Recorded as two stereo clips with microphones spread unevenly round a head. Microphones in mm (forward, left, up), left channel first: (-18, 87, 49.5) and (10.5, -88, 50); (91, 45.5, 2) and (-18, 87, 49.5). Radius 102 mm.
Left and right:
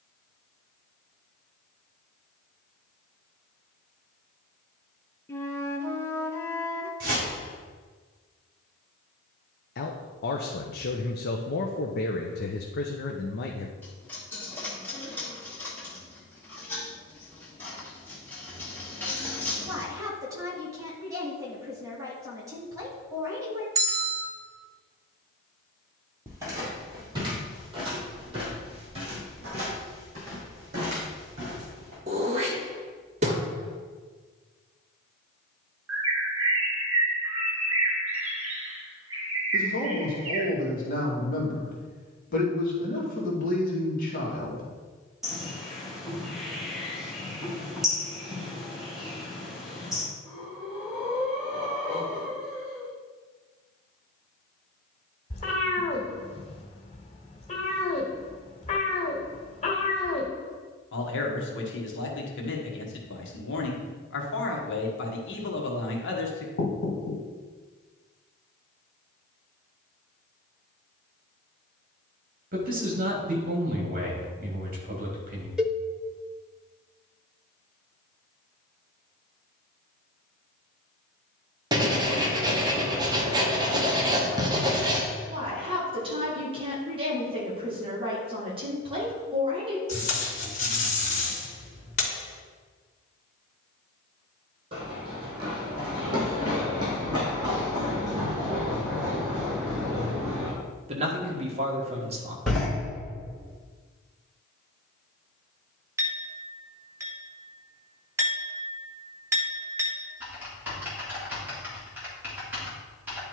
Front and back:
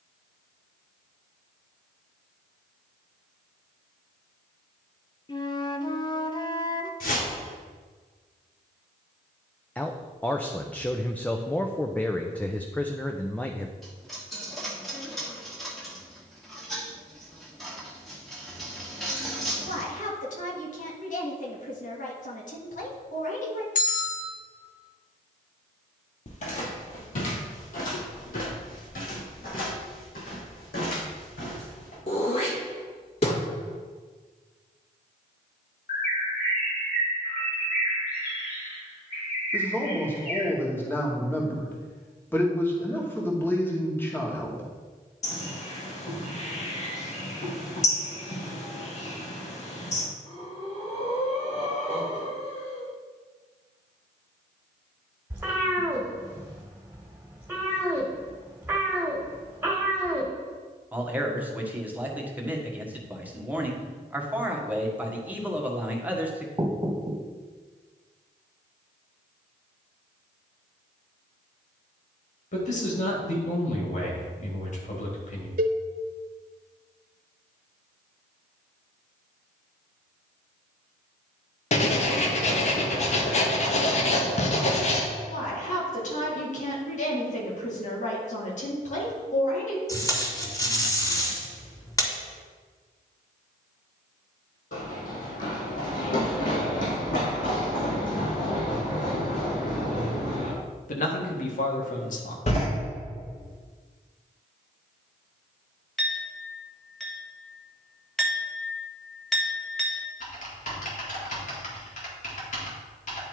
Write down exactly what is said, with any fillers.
Alp Arslan showed himself more forbearing to his prisoner than might have. Why, half the time you can't read anything a prisoner writes on a tin plate or anywhere. This is almost all that is now remembered, but it was enough for the blazing child. All errors which he is likely to commit against advice and warning are far outweighed by the evil of allowing others to. But this is not the only way in which public opinion. Why, half the time you can't read anything a prisoner writes on a tin plate or any. But nothing could be farther from this thought.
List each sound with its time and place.
5.3 s a flute: 25° left, 0.8 m
7.0 s a whoosh: 40° right, 1.7 m
9.8 s a man speaking: 60° left, 0.6 m
13.8 s a dropped coin: 165° left, 1.0 m
19.7 s a woman speaking: 10° right, 1.8 m
23.8 s a bell: 10° right, 3.5 m
26.3 s footsteps: 10° right, 1.9 m; by 32.0 s 30° right, 4 m
32.1 s throat clearing: 70° right, 1.1 m
35.9 s a bird: 80° right, 1.1 m
39.5 s a man speaking: 55° left, 2 m
45.2 s a bird: 5° left, 2 m
50.2 s breathing: 5° left, 3.5 m
55.3 s a cat meowing: 140° left, 1.6 m
60.9 s a man speaking: 80° left, 1.6 m
66.6 s knocking: 120° left, 1.4 m
72.5 s a man speaking: 40° right, 2.5 m
75.6 s a cowbell: 165° right, 0.7 m
81.7 s writing: 10° right, 1.1 m
85.3 s a woman speaking: 20° right, 2.0 m
89.9 s tape being pulled: 50° left, 2.5 m
94.7 s running footsteps: 30° right, 2 m; by 100.5 s 10° right, 5 m
100.9 s a man speaking: 25° right, 1.4 m
102.5 s a door slam: 10° left, 3.5 m
106.0 s a clink: 145° right, 0.7 m
110.2 s typing on a keyboard: straight ahead, 2 m